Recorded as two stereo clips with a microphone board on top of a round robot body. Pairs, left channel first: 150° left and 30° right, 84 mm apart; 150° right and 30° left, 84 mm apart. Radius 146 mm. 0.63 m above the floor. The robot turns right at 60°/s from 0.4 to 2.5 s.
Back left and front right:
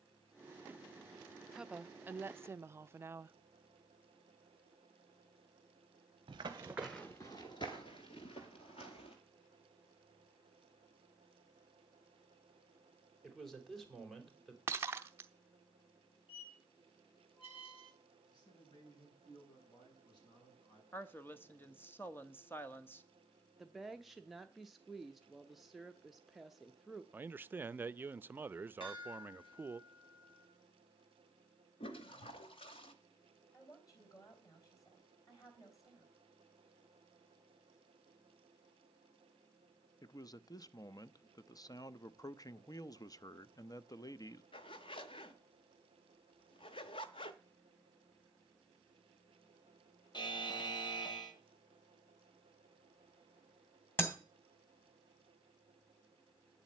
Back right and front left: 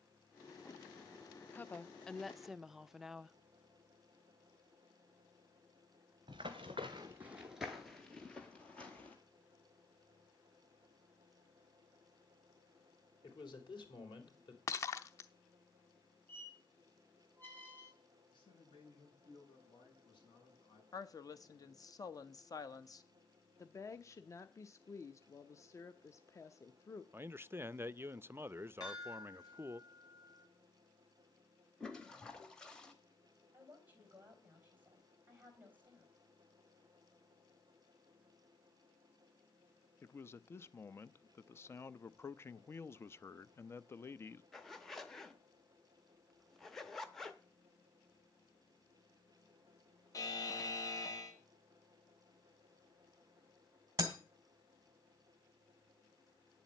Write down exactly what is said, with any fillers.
Cover and let simmer half an hour. It was at this moment that Arthur listened in sullen silence. The bag should not be squeezed while the syrup is passing through. I understand that you and some others are forming a pool. I want you to go out now, she said. I have no syrup. It was at this moment that the sound of approaching wheels was heard, and that the ladies...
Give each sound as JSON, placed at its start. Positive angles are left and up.
{"t": 1.5, "sound": "a woman speaking", "azimuth_deg": -110, "distance_m": 0.5}
{"t": 6.3, "sound": "running footsteps", "azimuth_deg": 0, "distance_m": 0.7}
{"t": 13.2, "sound": "a man speaking", "azimuth_deg": -125, "distance_m": 3.0}
{"t": 14.7, "sound": "breaking glass", "azimuth_deg": -95, "distance_m": 0.7}
{"t": 16.3, "sound": "a squeak", "azimuth_deg": 145, "distance_m": 2.5}
{"t": 18.3, "sound": "a man speaking", "azimuth_deg": -175, "distance_m": 6.0}
{"t": 20.9, "sound": "a woman speaking", "azimuth_deg": -155, "distance_m": 1.3}
{"t": 23.6, "sound": "a woman speaking", "azimuth_deg": -120, "distance_m": 0.9}
{"t": 27.1, "sound": "a man speaking", "azimuth_deg": 5, "distance_m": 0.6}
{"t": 28.8, "sound": "a chime", "azimuth_deg": 170, "distance_m": 6.0}
{"t": 31.8, "sound": "a toilet flushing", "azimuth_deg": 130, "distance_m": 0.8}
{"t": 33.5, "sound": "a woman speaking", "azimuth_deg": 100, "distance_m": 4.0}
{"t": 40.0, "sound": "a man speaking", "azimuth_deg": 165, "distance_m": 0.7}
{"t": 44.5, "sound": "a zipper", "azimuth_deg": 125, "distance_m": 0.6}
{"t": 50.1, "sound": "a buzzer", "azimuth_deg": 165, "distance_m": 2.0}
{"t": 54.0, "sound": "breaking glass", "azimuth_deg": 85, "distance_m": 2.0}